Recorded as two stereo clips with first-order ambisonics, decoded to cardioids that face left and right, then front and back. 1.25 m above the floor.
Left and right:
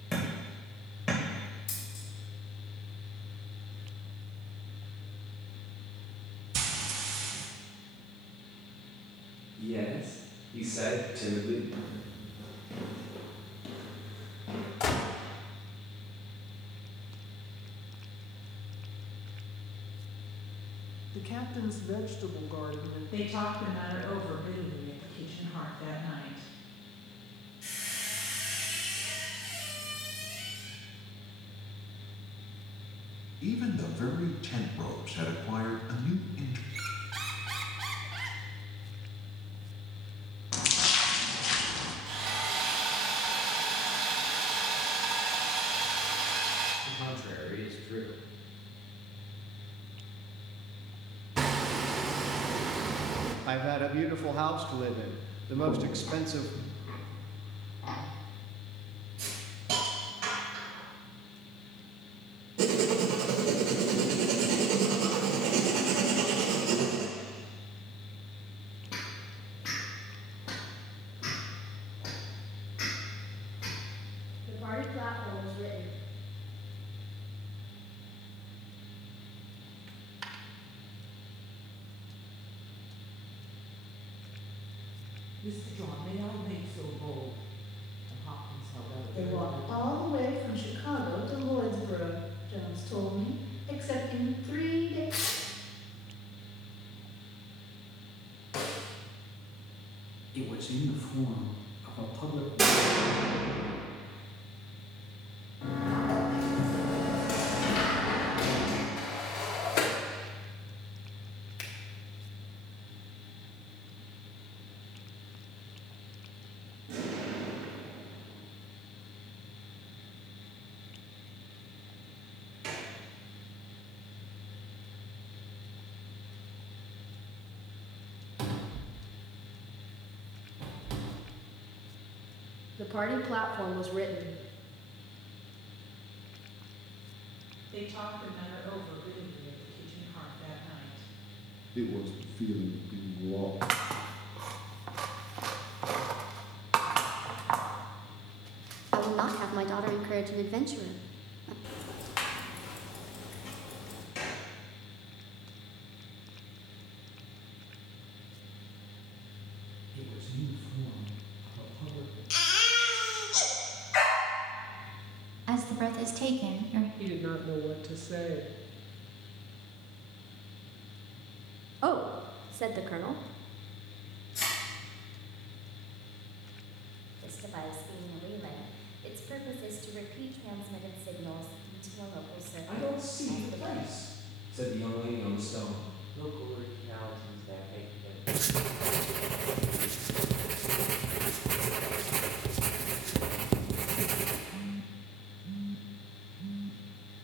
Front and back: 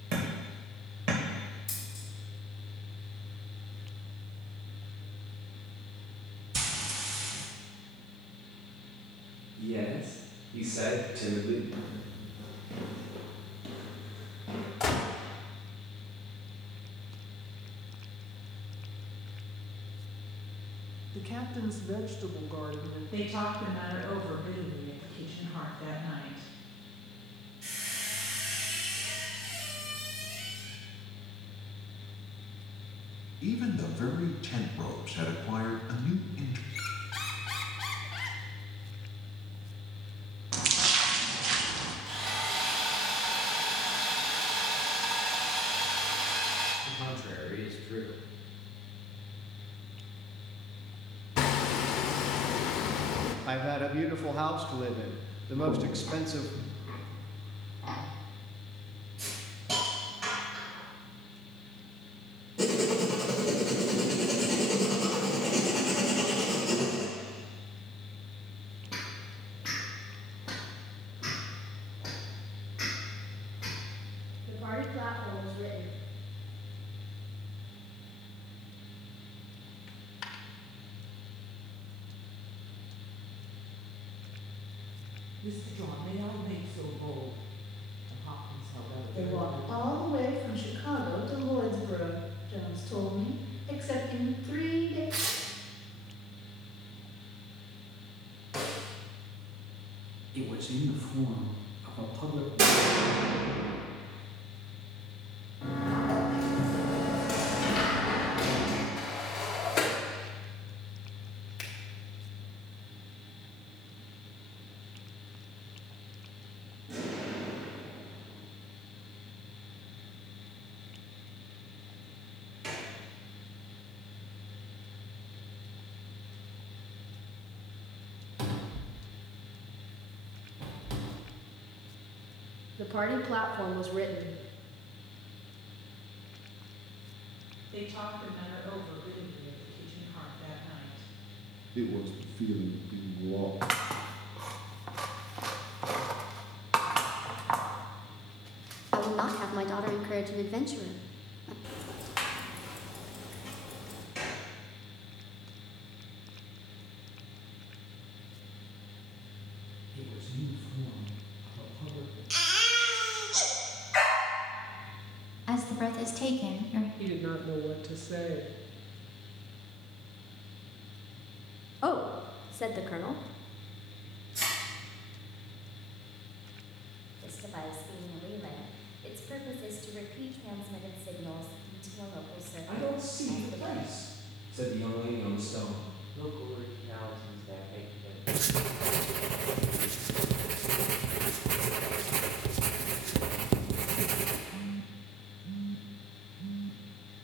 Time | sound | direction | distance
0.1 | hammering | 160° left | 3 m
1.7 | scissors | 80° left | 4 m
6.5 | frying | 130° right | 1.4 m
9.6 | a man speaking | 165° left | 3.5 m
11.7 | footsteps | 140° right | 1.5 m
14.8 | a gunshot | 80° left | 2.0 m
21.1 | a woman speaking | 110° left | 0.9 m
23.1 | a woman speaking | 110° left | 1.9 m
27.6 | a squeak | 125° left | 3 m
33.4 | a man speaking | 50° left | 1.8 m
36.7 | a squeak | 40° right | 1.0 m
40.5 | a splash | 135° left | 0.7 m
42.1 | sawing | 135° right | 1.8 m
46.8 | a man speaking | 70° left | 1.7 m
51.4 | hammering | 20° right | 0.6 m
53.5 | a man speaking | 110° right | 0.7 m
55.5 | a crack | 95° left | 4 m
59.2 | a hiss | 110° right | 3.5 m
62.6 | writing | 95° right | 1.2 m
68.9 | footsteps | 110° left | 2.5 m
74.5 | a woman speaking | 150° left | 2 m
79.9 | a dropped coin | 40° right | 0.7 m
85.4 | a woman speaking | 170° right | 1.2 m
89.1 | a woman speaking | 75° left | 4 m
95.1 | tearing paper | 135° left | 1.0 m
98.5 | a snare drum | 105° left | 1.7 m
100.3 | a man speaking | 125° left | 2 m
102.6 | a door slam | 170° right | 2.5 m
105.6 | a sliding door | 80° left | 2.5 m
109.0 | a sliding door | 65° left | 1.2 m
111.6 | a finger snap | 70° left | 1.4 m
116.9 | an explosion | 110° right | 4.5 m
122.6 | a gunshot | 125° right | 1.6 m
128.4 | a cupboard door | 135° right | 1.2 m
132.8 | a woman speaking | straight behind | 1.4 m
137.7 | a woman speaking | 145° right | 4 m
141.8 | a man speaking | 170° left | 1.3 m
143.6 | scissors | 125° right | 0.6 m
148.9 | a woman speaking | 85° right | 0.7 m
151.6 | ticking | 90° left | 1.2 m
154.2 | a gunshot | 105° left | 2.5 m
159.9 | a man speaking | 110° right | 3.5 m
162.3 | a baby crying | 105° left | 1.1 m
163.9 | a dog barking | 75° left | 4 m
165.5 | a woman speaking | 70° right | 1.0 m
167.0 | a woman speaking | 135° right | 1.0 m
171.8 | a woman speaking | 70° right | 0.6 m
174.3 | a thud | 125° left | 3.5 m
177.2 | a woman speaking | 105° right | 1.6 m
182.7 | a man speaking | 155° left | 2.5 m
186.1 | a woman speaking | 135° right | 3.5 m
188.3 | writing | 145° right | 0.5 m
194.5 | a phone buzzing | 145° right | 0.7 m